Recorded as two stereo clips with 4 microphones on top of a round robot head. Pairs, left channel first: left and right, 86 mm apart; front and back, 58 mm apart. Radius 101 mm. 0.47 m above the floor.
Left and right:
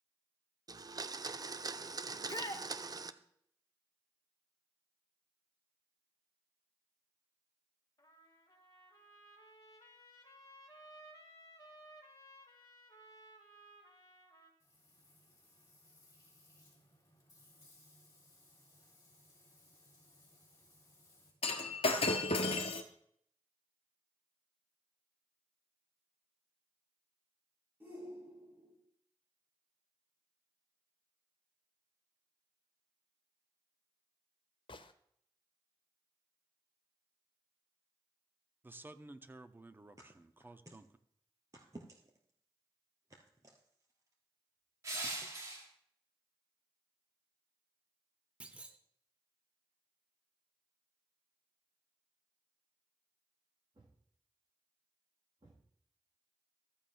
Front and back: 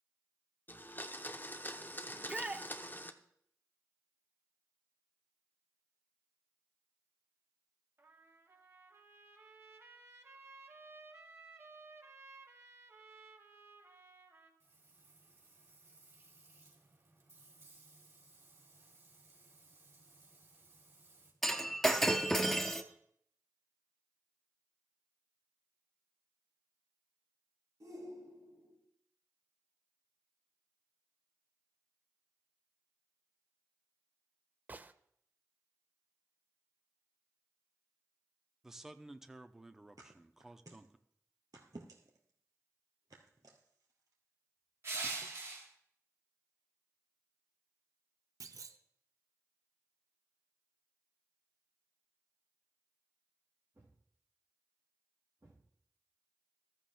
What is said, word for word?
The sudden and terrible interruption caused Duncan.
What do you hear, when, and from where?
0.7 s a blender: 50° right, 0.7 m
2.1 s a shout: 115° left, 1.6 m
8.0 s a trumpet: 140° left, 2 m
14.6 s frying: 145° left, 3.5 m
21.4 s breaking glass: 90° left, 1.0 m
27.8 s a shout: 160° right, 6 m
34.7 s a gunshot: 120° left, 0.6 m
38.6 s a man speaking: 105° right, 0.8 m
40.0 s a thud: 150° right, 1.7 m
44.8 s crushing: 140° right, 3.5 m
48.4 s a clunk: 165° right, 0.8 m
53.7 s a thud: 130° right, 9 m